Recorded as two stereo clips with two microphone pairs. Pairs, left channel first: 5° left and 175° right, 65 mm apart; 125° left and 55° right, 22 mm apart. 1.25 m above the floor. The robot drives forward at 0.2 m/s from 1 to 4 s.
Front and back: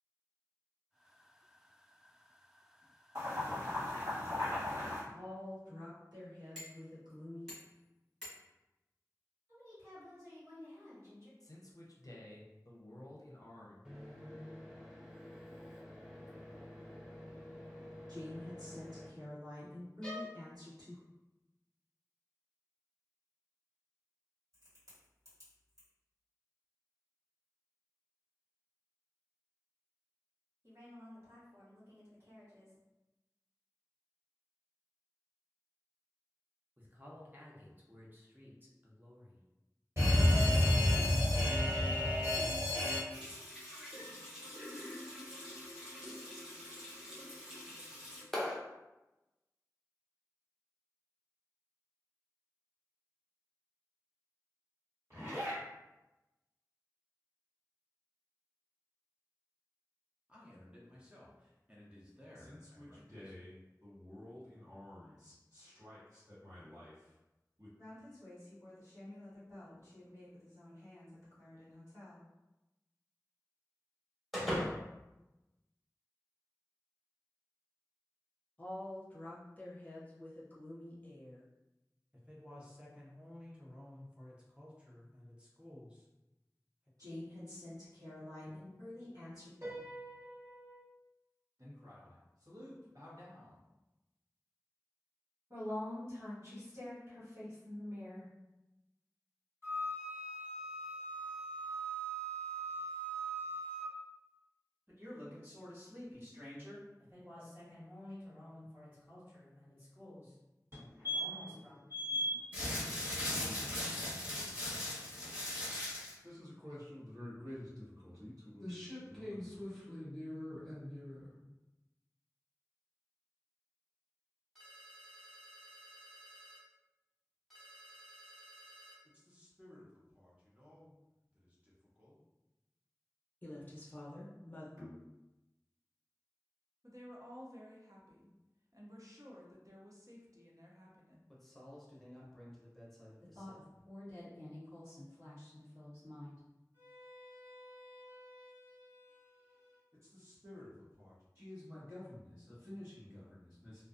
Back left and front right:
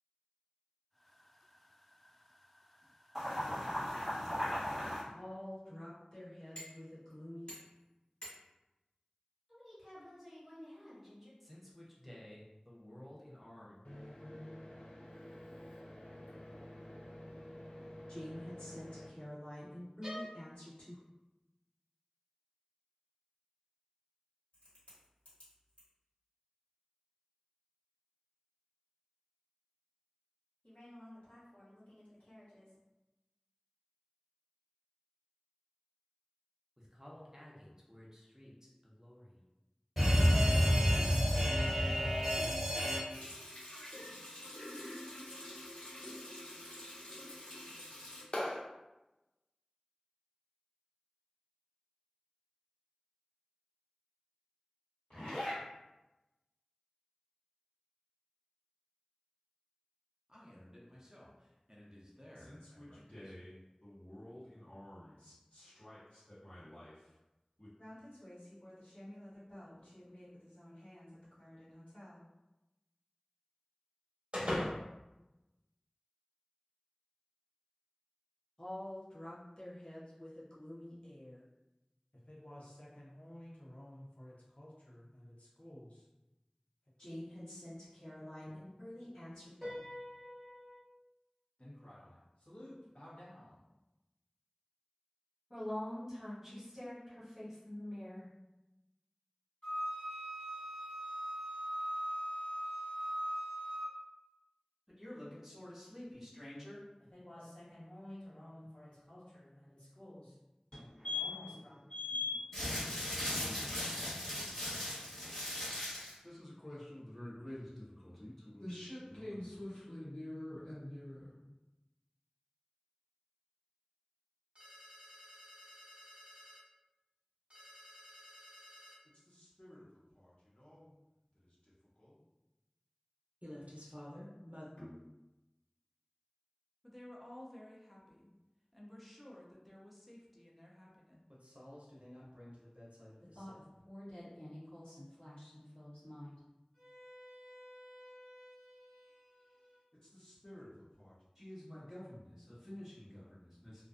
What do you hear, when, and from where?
3.1 s boiling: 130° right, 1.2 m; by 5.0 s 135° right, 1.4 m
5.1 s a woman speaking: 175° right, 1.1 m
6.5 s hammering: 90° left, 1.3 m
9.5 s a woman speaking: 135° right, 1.4 m
11.4 s a man speaking: 35° left, 0.5 m
13.8 s a microwave: 105° left, 0.6 m
18.1 s a woman speaking: 165° left, 1.4 m
20.0 s a violin: 35° right, 0.8 m
24.5 s a crack: 150° left, 1.5 m
30.6 s a woman speaking: 140° left, 1.2 m
36.8 s a man speaking: 115° right, 0.6 m
40.0 s a fire alarm: 140° right, 1.4 m
43.1 s a running tap: 110° left, 1.0 m
48.3 s a clap: 90° left, 0.6 m
55.1 s a zipper: 145° left, 1.6 m
60.3 s a man speaking: 100° right, 0.6 m
62.4 s a man speaking: 150° left, 1.6 m
67.8 s a woman speaking: 145° left, 1.5 m
74.3 s a door slam: 80° right, 0.8 m
78.6 s a woman speaking: 70° left, 0.6 m
82.1 s a man speaking: 110° left, 0.7 m
87.0 s a woman speaking: 175° left, 1.0 m
89.6 s a piano: 140° right, 1.0 m
91.6 s a man speaking: 160° left, 1.0 m
95.5 s a woman speaking: 135° right, 1.2 m
99.6 s a flute: 150° left, 1.9 m
104.9 s a man speaking: 130° right, 0.8 m
107.0 s a man speaking: 130° left, 1.4 m
110.7 s a fire alarm: 145° left, 1.7 m
112.5 s crumpling: 175° left, 1.0 m
116.2 s a man speaking: 155° right, 0.8 m
118.6 s a woman speaking: 95° left, 1.0 m
124.5 s a ringtone: 80° right, 0.9 m
129.1 s a man speaking: 120° left, 0.8 m
133.4 s a woman speaking: 55° right, 0.6 m
134.8 s knocking: 155° left, 1.4 m
136.8 s a woman speaking: 140° right, 0.5 m
141.3 s a man speaking: 80° right, 0.7 m
143.2 s a woman speaking: 160° left, 1.0 m
146.7 s a violin: 150° right, 1.1 m
149.9 s a man speaking: 175° left, 0.6 m
151.3 s a man speaking: 125° right, 1.1 m